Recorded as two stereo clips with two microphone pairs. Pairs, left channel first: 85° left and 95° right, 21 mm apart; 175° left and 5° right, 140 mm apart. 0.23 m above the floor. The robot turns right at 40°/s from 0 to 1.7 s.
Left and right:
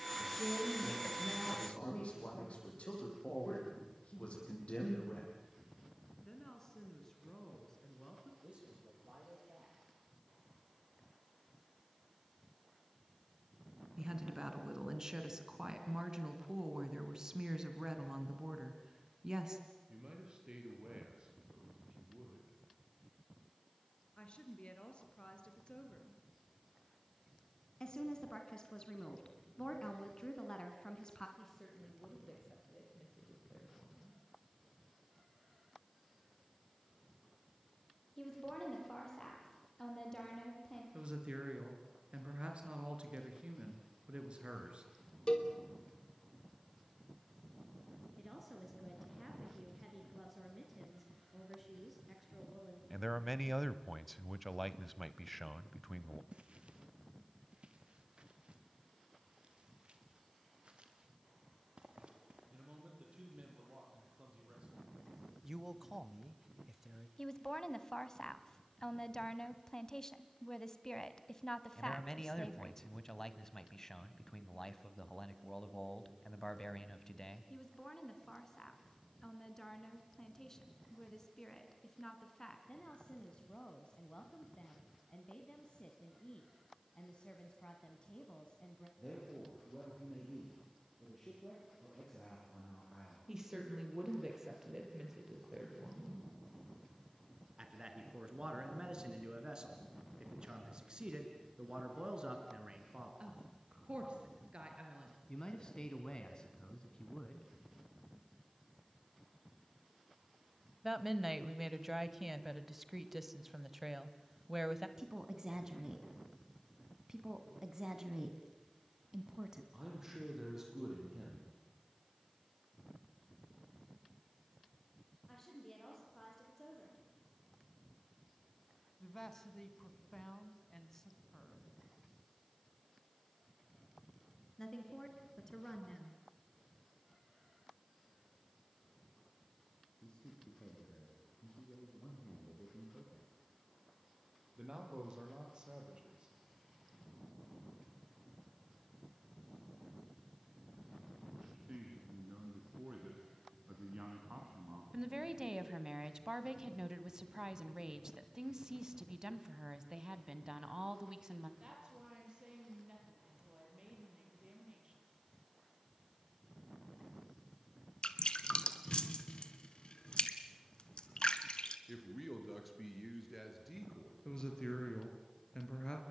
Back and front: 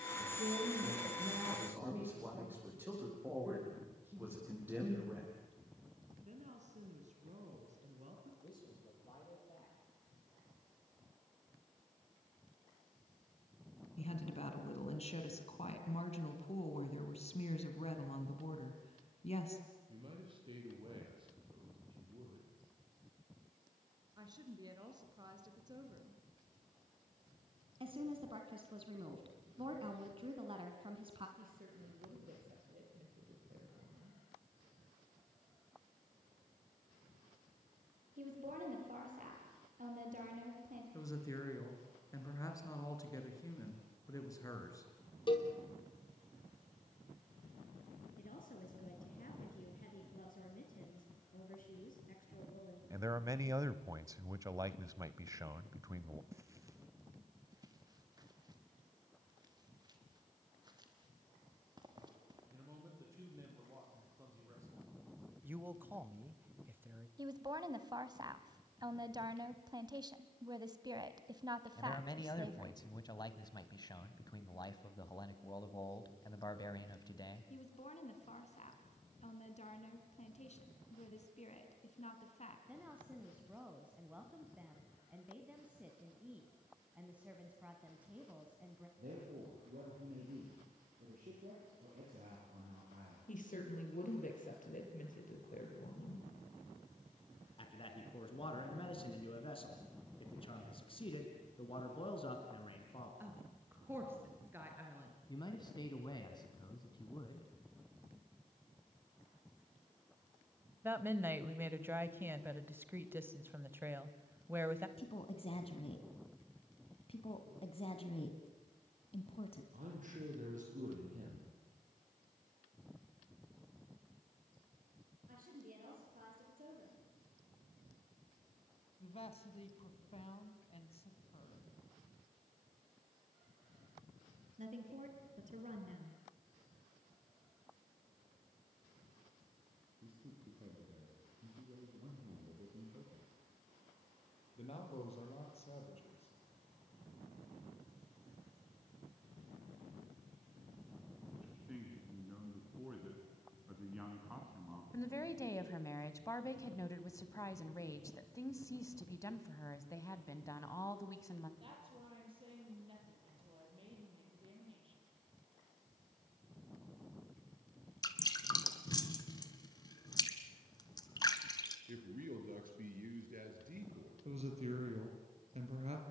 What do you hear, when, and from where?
0.2 s a man speaking: 10° left, 9.5 m; by 5.3 s 70° left, 9.5 m
6.2 s a woman speaking: 20° left, 3.5 m
8.4 s a man speaking: 125° right, 9.5 m
14.0 s a woman speaking: 150° right, 3 m
19.9 s a man speaking: 55° right, 5.5 m
24.2 s a woman speaking: 55° left, 3.5 m
27.8 s a woman speaking: 40° left, 2.5 m
31.4 s a woman speaking: 5° left, 7 m
38.2 s a woman speaking: 15° left, 7 m
40.9 s a woman speaking: 120° right, 4 m
45.3 s a cowbell: 120° left, 2.5 m
48.2 s a woman speaking: 175° left, 3.5 m
52.9 s a man speaking: 10° right, 1.0 m
56.3 s footsteps: 75° right, 0.8 m; by 62.4 s 65° right, 4.5 m
62.5 s a man speaking: 75° right, 8 m
65.4 s a man speaking: 60° right, 1.0 m
67.2 s a woman speaking: 35° left, 1.4 m
71.8 s a man speaking: 140° left, 1.8 m
77.5 s a woman speaking: 145° left, 3.5 m
82.7 s a woman speaking: 75° left, 2 m
89.0 s a man speaking: 5° right, 7.5 m
93.3 s a woman speaking: 160° right, 6.5 m
97.6 s a man speaking: 135° right, 3.5 m
103.2 s a woman speaking: 80° right, 4.5 m
105.3 s a man speaking: 125° left, 2.0 m
110.8 s a woman speaking: 50° right, 1.4 m
115.0 s a woman speaking: 150° right, 1.8 m
119.7 s a man speaking: 30° right, 9 m
125.3 s a woman speaking: 10° left, 8.5 m
129.0 s a man speaking: 150° left, 2.5 m
134.6 s a woman speaking: 20° left, 3.5 m
140.0 s a man speaking: 40° left, 4.5 m
144.6 s a man speaking: 140° right, 5.5 m
151.3 s a man speaking: 85° right, 3.5 m
154.9 s a woman speaking: 130° right, 1.9 m
161.6 s a woman speaking: 55° right, 7.5 m
168.0 s dripping: 115° left, 1.5 m
171.9 s a man speaking: 10° right, 4.5 m
174.2 s a woman speaking: 35° left, 3 m